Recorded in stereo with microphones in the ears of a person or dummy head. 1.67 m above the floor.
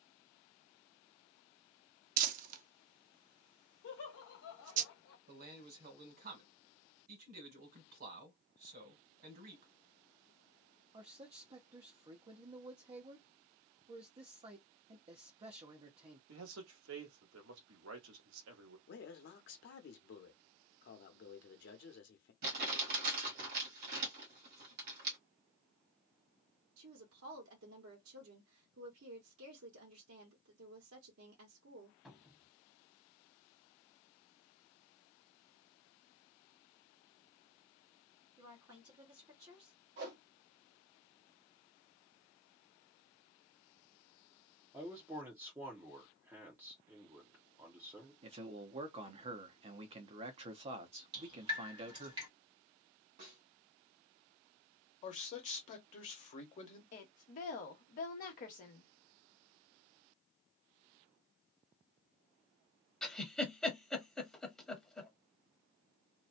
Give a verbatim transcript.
The land was held in common. Each individual could plow, sow, and reap. Are such specters frequent in the woods, Hayward? Or is this site an especial entertainment? He has such faith that there must be righteousness everywhere. Where's Loch Spivey's bullet? Called out Billy to the judges as he... She was appalled at the number of children who appeared scarcely to understand that there was such a thing as school. You are acquainted with the scriptures? I was born in Swanmoor, Hants, England, on December... If it will work on her, and we can direct her thoughts, we can find out her... Are such specters frequent in... It's Bill. Bill Neckerson.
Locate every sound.
2.2 s crumpling: 50° right (ahead or behind), 0.6 m
3.8 s laughter: 70° left (ahead or behind), 0.9 m
5.3 s a man speaking: 45° right (ahead or behind), 1.5 m
10.9 s a man speaking: 25° right (ahead or behind), 0.5 m
16.3 s a man speaking: 75° right (ahead or behind), 1.0 m
18.9 s a man speaking: 65° left (ahead or behind), 0.9 m
22.4 s crumpling: 50° right (ahead or behind), 1.7 m
26.8 s a woman speaking: 80° right, 1.0 m
32.0 s a cupboard door: centre (ahead or behind), 0.9 m
38.4 s a woman speaking: 20° right (ahead or behind), 0.7 m
40.0 s a whoosh: 55° right (ahead or behind), 0.9 m
44.7 s a man speaking: 15° right (ahead or behind), 0.6 m
48.2 s a man speaking: 30° right (ahead or behind), 0.6 m
51.1 s dripping: 20° right (ahead or behind), 1.1 m
53.2 s a snare drum: 50° right (ahead or behind), 1.4 m
55.0 s a man speaking: 45° left (ahead or behind), 1.1 m
56.9 s a woman speaking: 50° left (ahead or behind), 0.8 m
63.0 s a giggle: centre (ahead or behind), 0.8 m